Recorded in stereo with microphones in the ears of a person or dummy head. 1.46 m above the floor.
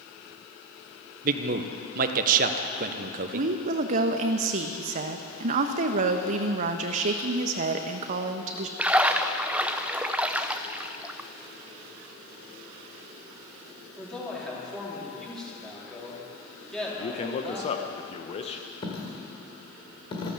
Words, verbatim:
Big Moo might get shot, went Mookoki. We will go and see, he said, and off they rode, leaving Roger shaking his head and calling to the... For though I have formerly used tobacco, yet... You can look this up if you wish.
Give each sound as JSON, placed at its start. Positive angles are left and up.
{"t": 1.2, "sound": "a man speaking", "side_deg": -50, "distance_m": 1.1}
{"t": 3.3, "sound": "a woman speaking", "side_deg": -45, "distance_m": 1.1}
{"t": 8.8, "sound": "a splash", "side_deg": -10, "distance_m": 0.6}
{"t": 14.0, "sound": "a man speaking", "side_deg": 10, "distance_m": 3.5}
{"t": 17.0, "sound": "a man speaking", "side_deg": 30, "distance_m": 1.1}
{"t": 18.8, "sound": "a dropped coin", "side_deg": 25, "distance_m": 1.6}